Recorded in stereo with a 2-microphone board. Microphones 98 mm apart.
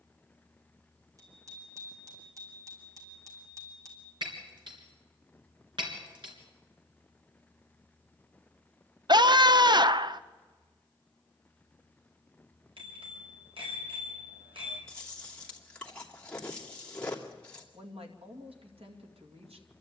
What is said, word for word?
One might almost be tempted to reach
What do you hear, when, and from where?
1.2 s a bicycle bell: 40° right (ahead or behind), 5 m
4.2 s breaking glass: 55° right (ahead or behind), 3.5 m
9.1 s a scream: 50° right (ahead or behind), 0.7 m
12.8 s a bicycle bell: 70° right (ahead or behind), 6 m
14.9 s chewing: 10° left (ahead or behind), 2.5 m
17.7 s a woman speaking: 80° right, 2.5 m